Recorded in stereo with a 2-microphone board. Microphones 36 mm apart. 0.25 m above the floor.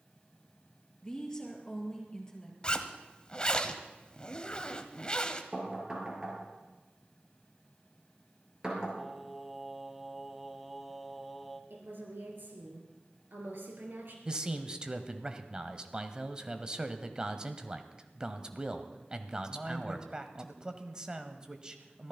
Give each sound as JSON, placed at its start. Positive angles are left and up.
{"t": 1.0, "sound": "a woman speaking", "side_deg": 20, "distance_m": 4.5}
{"t": 2.6, "sound": "a zipper", "side_deg": 25, "distance_m": 1.0}
{"t": 5.5, "sound": "knocking", "side_deg": -25, "distance_m": 4.5}
{"t": 9.0, "sound": "singing", "side_deg": 0, "distance_m": 1.0}
{"t": 11.7, "sound": "a woman speaking", "side_deg": -75, "distance_m": 4.5}
{"t": 14.2, "sound": "a man speaking", "side_deg": -25, "distance_m": 1.1}
{"t": 19.4, "sound": "a man speaking", "side_deg": -20, "distance_m": 1.1}